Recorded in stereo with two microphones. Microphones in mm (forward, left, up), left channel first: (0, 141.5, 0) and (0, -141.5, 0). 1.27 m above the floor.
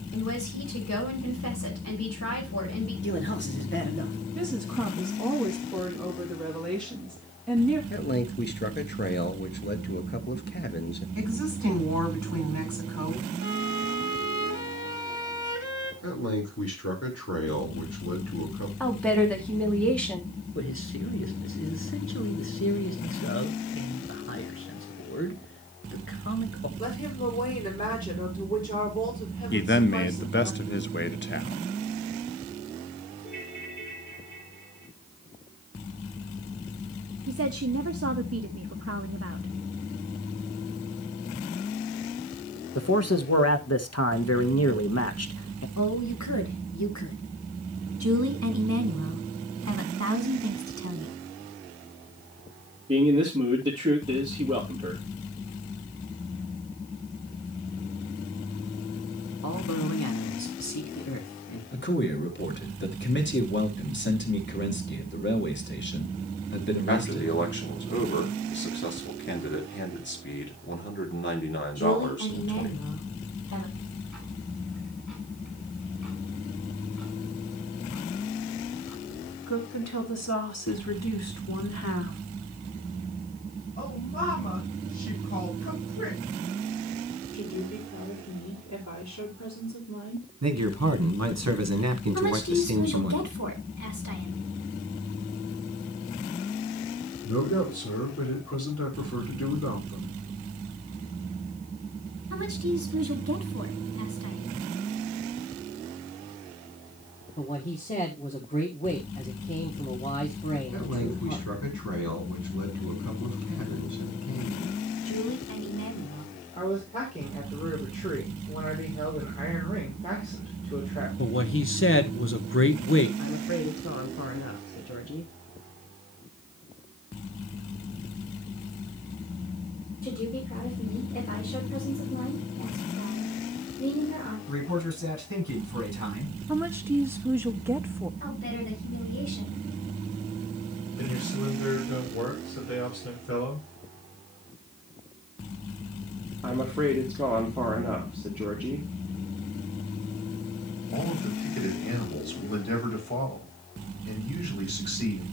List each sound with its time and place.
0.1 s a woman speaking: 65° left (ahead or behind), 5.5 m
3.0 s a man speaking: 40° left (ahead or behind), 2.5 m
4.3 s a woman speaking: centre (ahead or behind), 2.5 m
7.9 s a man speaking: 35° left (ahead or behind), 1.3 m
11.2 s a woman speaking: 70° left (ahead or behind), 9 m
13.4 s a violin: 45° left (ahead or behind), 3 m
16.0 s a man speaking: 55° left (ahead or behind), 4.5 m
18.8 s a woman speaking: 5° left (ahead or behind), 2.5 m
20.6 s a man speaking: 45° left (ahead or behind), 1.5 m
26.8 s a woman speaking: 25° left (ahead or behind), 5.5 m
29.5 s a man speaking: 40° left (ahead or behind), 0.9 m
33.2 s a ringtone: 85° left, 6 m
37.3 s a woman speaking: 55° right (ahead or behind), 0.8 m
42.8 s a man speaking: 60° left (ahead or behind), 1.2 m
45.8 s a woman speaking: 70° left (ahead or behind), 1.6 m
48.0 s a woman speaking: 50° right (ahead or behind), 2.5 m
52.9 s a man speaking: 15° right (ahead or behind), 2.5 m
59.4 s a man speaking: 65° left (ahead or behind), 2 m
61.7 s a man speaking: 40° left (ahead or behind), 2.5 m
66.9 s a man speaking: 40° left (ahead or behind), 2.5 m
71.8 s a woman speaking: 55° left (ahead or behind), 5 m
73.8 s ticking: 85° left, 6.5 m
79.5 s a woman speaking: 65° left (ahead or behind), 2.5 m
83.8 s a woman speaking: 35° left (ahead or behind), 7.5 m
87.3 s a woman speaking: 80° left, 3.5 m
90.4 s a man speaking: 65° right (ahead or behind), 1.2 m
92.1 s a woman speaking: 85° left, 4 m
97.2 s a man speaking: 55° left (ahead or behind), 5 m
102.3 s a woman speaking: 55° right (ahead or behind), 2 m
107.4 s a man speaking: 25° left (ahead or behind), 1.5 m
110.7 s a man speaking: 85° left, 6 m
115.0 s a woman speaking: 50° left (ahead or behind), 2.5 m
116.5 s a man speaking: 25° left (ahead or behind), 3.5 m
121.2 s a man speaking: 45° left (ahead or behind), 1.1 m
123.2 s a woman speaking: 55° left (ahead or behind), 1.2 m
130.0 s a woman speaking: 30° left (ahead or behind), 5.5 m
134.5 s a man speaking: 80° left, 7 m
136.5 s a woman speaking: 10° right (ahead or behind), 0.5 m
138.2 s a woman speaking: 40° left (ahead or behind), 8 m
141.0 s a man speaking: 60° left (ahead or behind), 5 m
146.4 s a woman speaking: 5° right (ahead or behind), 2.5 m
150.9 s a man speaking: 35° left (ahead or behind), 7 m